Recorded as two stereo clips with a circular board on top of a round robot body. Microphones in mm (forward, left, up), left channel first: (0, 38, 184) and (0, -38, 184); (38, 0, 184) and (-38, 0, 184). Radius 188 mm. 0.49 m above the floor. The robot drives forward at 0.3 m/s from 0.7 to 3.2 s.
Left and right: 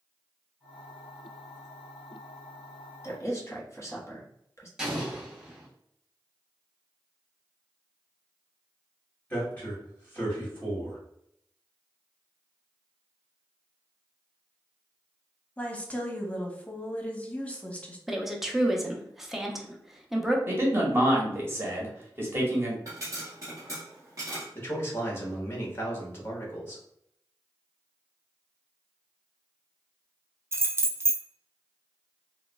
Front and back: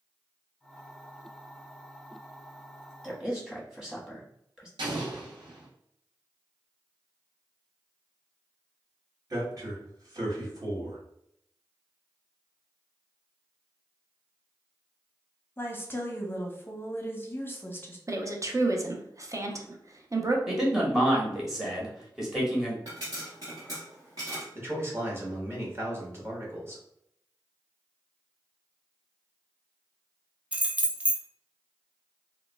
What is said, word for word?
There is tripe for supper. Chapter thirty-four. Lie still, you little fool. It is useless to... But it was a truism, a phantom, and Brooke... They did not mind, they said, his taking a... The choice lies among many thousands of articles.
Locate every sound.
3.0 s a woman speaking: 100° left, 1.3 m; by 4.7 s 105° left, 1.4 m
4.8 s an explosion: 175° right, 0.9 m
9.3 s a man speaking: 160° left, 1.6 m
15.6 s a woman speaking: 30° left, 0.8 m
18.1 s a woman speaking: 175° right, 0.8 m
20.5 s a man speaking: 100° right, 1.2 m
22.9 s a pop: 140° right, 0.6 m
24.6 s a man speaking: 140° left, 1.2 m
30.5 s keys jangling: 120° right, 0.7 m